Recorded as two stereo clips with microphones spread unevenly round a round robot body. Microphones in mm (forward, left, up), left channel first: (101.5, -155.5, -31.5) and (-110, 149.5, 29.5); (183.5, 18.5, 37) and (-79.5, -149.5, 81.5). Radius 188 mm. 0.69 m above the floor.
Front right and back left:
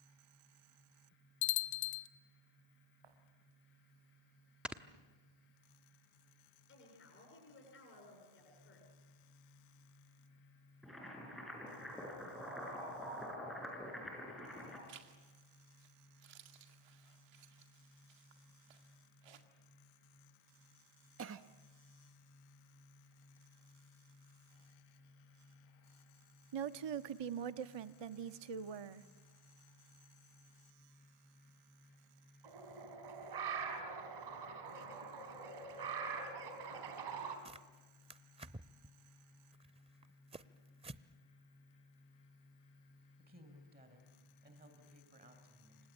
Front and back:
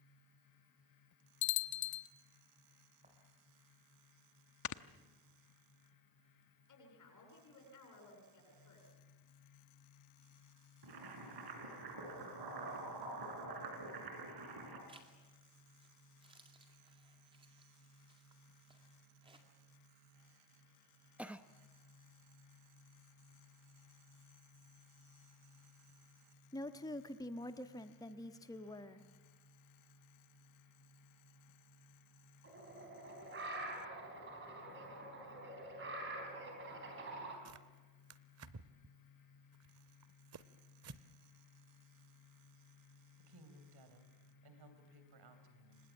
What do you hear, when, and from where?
1.4 s a bell: 5° right, 0.8 m
3.0 s footsteps: 140° left, 4 m
4.7 s snoring: 35° left, 1.0 m
6.7 s a woman speaking: 5° left, 8.5 m
10.8 s boiling: 145° right, 5.5 m
14.9 s a zipper: 135° left, 2 m
21.2 s a cough: 110° left, 0.7 m
26.5 s a woman speaking: 105° left, 1.0 m
32.4 s a bird: 150° left, 4 m
37.5 s tearing paper: 170° right, 0.5 m
43.2 s a woman speaking: 165° right, 3.5 m